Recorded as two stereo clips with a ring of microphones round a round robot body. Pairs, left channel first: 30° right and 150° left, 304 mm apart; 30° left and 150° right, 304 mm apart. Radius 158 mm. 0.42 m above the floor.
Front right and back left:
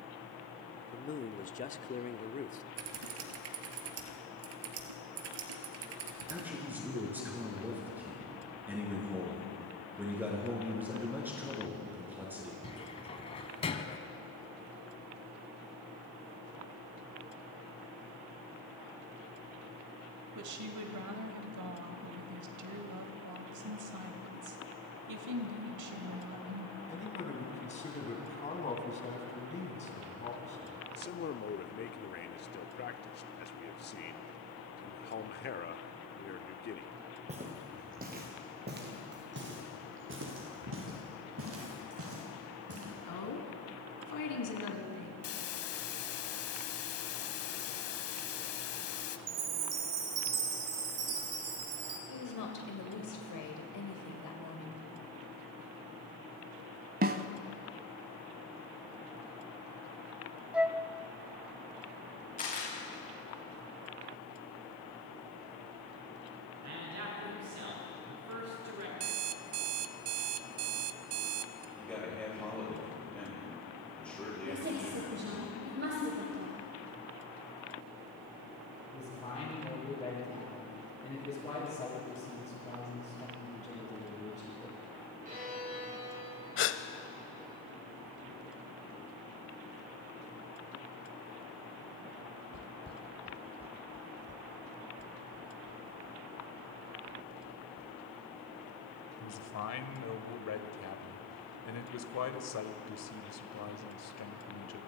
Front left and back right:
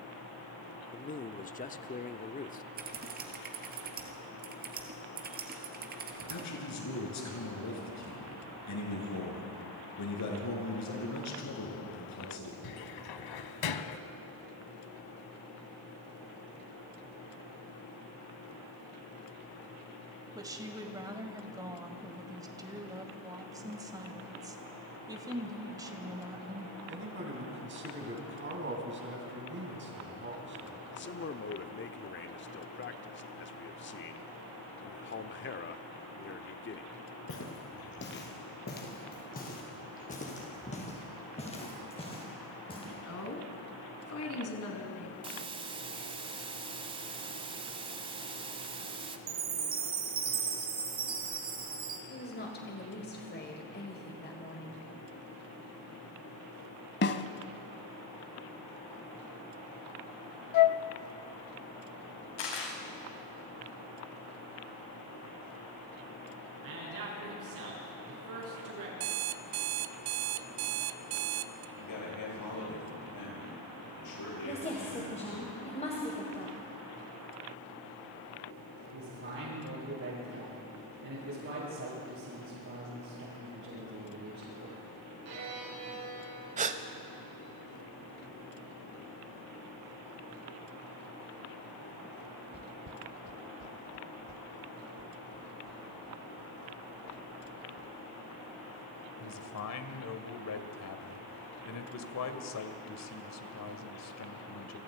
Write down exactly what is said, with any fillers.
The moon was just clearing the roof. After these words kind of left him, and he went home. When he got home, he was under much trouble and perplexity. But she would rather have gone with these dear loved walks in silence, if indeed she went alone. Anybody would consider that Karloff was after me instead of Hawks. A similar mode of making rain is still practiced, as we have seen, in Halmahera, near New Guinea. Oh, fighting's another thing. He was not in the least afraid of anything that morning. And after himself, the first director. You got a head holiday from the men. I'm sure it is. Yes, yes, said Jean. It must be the club. It was fine and orderly by the time, and it was quite a sight to see these thousands talking to each other in the region. It was a fine, noble red tabby, and it was quite a sight to see the surprising strength in each of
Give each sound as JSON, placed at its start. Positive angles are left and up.
{"t": 0.9, "sound": "a man speaking", "azimuth_deg": 5, "distance_m": 0.8}
{"t": 2.8, "sound": "typing on a keyboard", "azimuth_deg": 150, "distance_m": 1.9}
{"t": 6.3, "sound": "a man speaking", "azimuth_deg": 65, "distance_m": 5.5}
{"t": 12.6, "sound": "a cupboard door", "azimuth_deg": 45, "distance_m": 1.1}
{"t": 20.4, "sound": "a woman speaking", "azimuth_deg": 130, "distance_m": 2.0}
{"t": 26.9, "sound": "a man speaking", "azimuth_deg": -100, "distance_m": 4.0}
{"t": 30.9, "sound": "a man speaking", "azimuth_deg": 5, "distance_m": 0.9}
{"t": 37.3, "sound": "footsteps", "azimuth_deg": 80, "distance_m": 3.0}
{"t": 43.0, "sound": "a woman speaking", "azimuth_deg": -10, "distance_m": 4.0}
{"t": 45.2, "sound": "a hiss", "azimuth_deg": -75, "distance_m": 1.2}
{"t": 49.3, "sound": "a chime", "azimuth_deg": 150, "distance_m": 2.5}
{"t": 52.1, "sound": "a woman speaking", "azimuth_deg": -25, "distance_m": 2.5}
{"t": 57.0, "sound": "a snare drum", "azimuth_deg": 85, "distance_m": 1.0}
{"t": 60.5, "sound": "a flute", "azimuth_deg": 65, "distance_m": 0.5}
{"t": 62.4, "sound": "a camera shutter", "azimuth_deg": 35, "distance_m": 6.5}
{"t": 66.6, "sound": "a man speaking", "azimuth_deg": -175, "distance_m": 7.0}
{"t": 69.0, "sound": "an alarm clock", "azimuth_deg": -165, "distance_m": 0.7}
{"t": 71.8, "sound": "a man speaking", "azimuth_deg": 55, "distance_m": 9.5}
{"t": 74.5, "sound": "a woman speaking", "azimuth_deg": 100, "distance_m": 2.5}
{"t": 78.9, "sound": "a man speaking", "azimuth_deg": -110, "distance_m": 8.0}
{"t": 85.2, "sound": "a violin", "azimuth_deg": -145, "distance_m": 6.5}
{"t": 86.6, "sound": "a gasp", "azimuth_deg": -85, "distance_m": 0.9}
{"t": 92.5, "sound": "footsteps", "azimuth_deg": -75, "distance_m": 0.9}
{"t": 99.2, "sound": "a man speaking", "azimuth_deg": 0, "distance_m": 1.7}